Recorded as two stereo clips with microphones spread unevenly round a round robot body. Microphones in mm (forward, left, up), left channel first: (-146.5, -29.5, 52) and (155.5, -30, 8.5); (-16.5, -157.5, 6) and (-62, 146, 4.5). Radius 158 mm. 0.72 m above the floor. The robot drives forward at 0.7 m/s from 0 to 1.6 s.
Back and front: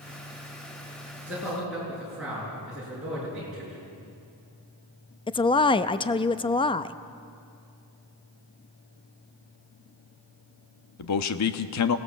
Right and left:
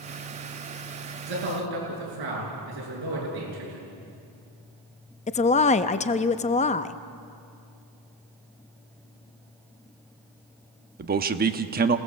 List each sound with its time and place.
1.3 s a man speaking: 85° left, 8.5 m; by 3.9 s 90° left, 8.5 m
5.3 s a woman speaking: 110° right, 0.6 m
11.0 s a man speaking: 155° left, 1.0 m